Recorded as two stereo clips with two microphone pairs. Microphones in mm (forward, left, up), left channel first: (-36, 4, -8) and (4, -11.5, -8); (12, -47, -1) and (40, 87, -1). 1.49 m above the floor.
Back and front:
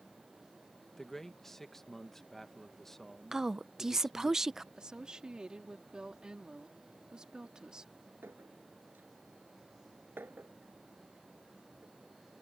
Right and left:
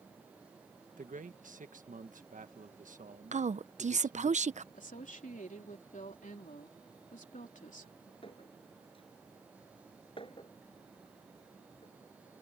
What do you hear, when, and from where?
1.0 s a man speaking: 75° left
3.3 s a woman speaking: 55° left
4.7 s a woman speaking: 95° right
8.2 s a clink: 55° right